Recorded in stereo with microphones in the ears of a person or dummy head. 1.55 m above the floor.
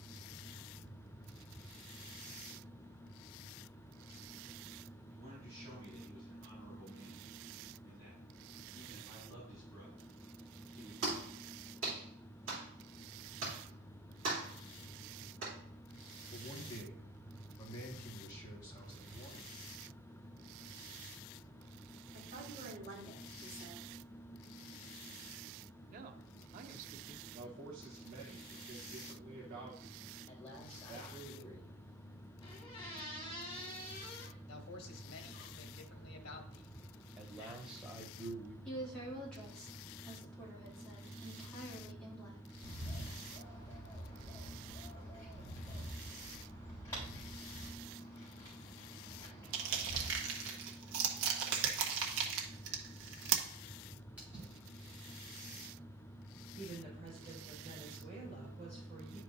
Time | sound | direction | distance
5.1 | a man speaking | 25° right (ahead or behind) | 4.5 m
11.0 | a clap | 40° right (ahead or behind) | 3 m
16.3 | a man speaking | 20° left (ahead or behind) | 2 m
22.1 | a woman speaking | 45° right (ahead or behind) | 3 m
25.9 | a man speaking | 45° right (ahead or behind) | 0.9 m
27.3 | a man speaking | 65° right (ahead or behind) | 1.3 m
30.3 | a man speaking | 15° left (ahead or behind) | 4 m
32.4 | a squeak | 20° left (ahead or behind) | 1.6 m
34.5 | a man speaking | 80° left | 1.4 m
37.2 | a man speaking | 20° right (ahead or behind) | 0.9 m
38.6 | a woman speaking | 5° left (ahead or behind) | 3 m
42.6 | a bird | 15° left (ahead or behind) | 3.5 m
49.5 | crushing | 70° right (ahead or behind) | 1.3 m
54.2 | a splash | 5° right (ahead or behind) | 3 m
56.5 | a woman speaking | 35° right (ahead or behind) | 4.5 m